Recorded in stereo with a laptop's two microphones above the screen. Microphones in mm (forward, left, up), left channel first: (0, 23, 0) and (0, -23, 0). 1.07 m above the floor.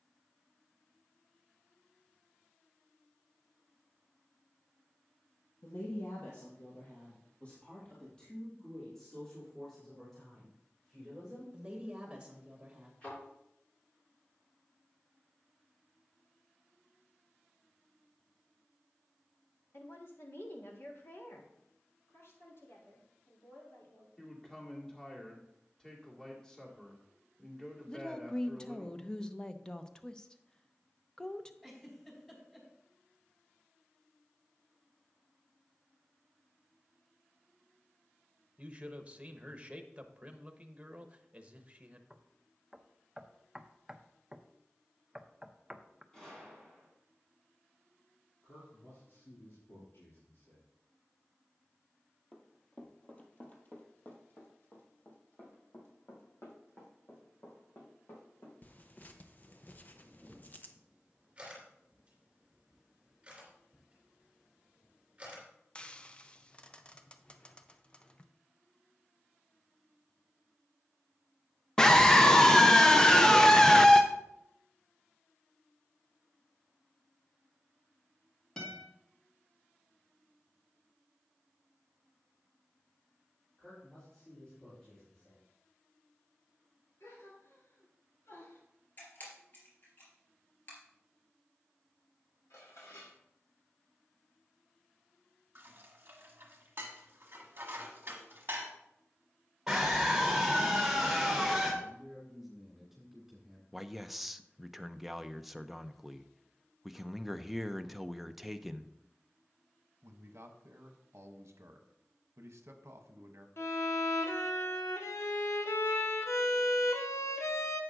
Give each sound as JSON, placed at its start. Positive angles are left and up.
{"t": 5.6, "sound": "a woman speaking", "side_deg": 65, "distance_m": 1.5}
{"t": 11.5, "sound": "a woman speaking", "side_deg": -20, "distance_m": 1.9}
{"t": 13.0, "sound": "a thud", "side_deg": 30, "distance_m": 5.5}
{"t": 19.7, "sound": "a woman speaking", "side_deg": 55, "distance_m": 1.9}
{"t": 22.1, "sound": "a woman speaking", "side_deg": 65, "distance_m": 3.5}
{"t": 24.2, "sound": "a man speaking", "side_deg": 15, "distance_m": 2.0}
{"t": 27.9, "sound": "a woman speaking", "side_deg": 15, "distance_m": 0.8}
{"t": 31.6, "sound": "a giggle", "side_deg": 10, "distance_m": 3.5}
{"t": 38.6, "sound": "a man speaking", "side_deg": -25, "distance_m": 1.1}
{"t": 42.1, "sound": "knocking", "side_deg": -10, "distance_m": 0.7}
{"t": 46.1, "sound": "a gunshot", "side_deg": 15, "distance_m": 3.0}
{"t": 48.4, "sound": "a man speaking", "side_deg": 70, "distance_m": 3.0}
{"t": 52.3, "sound": "running footsteps", "side_deg": 15, "distance_m": 2.0}
{"t": 58.6, "sound": "tearing paper", "side_deg": 35, "distance_m": 0.7}
{"t": 60.0, "sound": "a camera shutter", "side_deg": -25, "distance_m": 3.0}
{"t": 65.8, "sound": "frying", "side_deg": 20, "distance_m": 0.5}
{"t": 71.8, "sound": "a scream", "side_deg": 15, "distance_m": 0.5}
{"t": 78.6, "sound": "a guitar", "side_deg": 10, "distance_m": 1.7}
{"t": 83.6, "sound": "a man speaking", "side_deg": 20, "distance_m": 4.0}
{"t": 87.0, "sound": "a gasp", "side_deg": 60, "distance_m": 2.5}
{"t": 89.0, "sound": "a camera shutter", "side_deg": 40, "distance_m": 3.5}
{"t": 92.5, "sound": "dishes clattering", "side_deg": 80, "distance_m": 1.8}
{"t": 95.5, "sound": "dishes clattering", "side_deg": -50, "distance_m": 1.2}
{"t": 99.7, "sound": "a scream", "side_deg": -5, "distance_m": 3.5}
{"t": 101.8, "sound": "a man speaking", "side_deg": -5, "distance_m": 2.5}
{"t": 103.7, "sound": "a man speaking", "side_deg": -5, "distance_m": 0.6}
{"t": 110.0, "sound": "a man speaking", "side_deg": -70, "distance_m": 0.9}
{"t": 113.6, "sound": "a violin", "side_deg": 65, "distance_m": 0.9}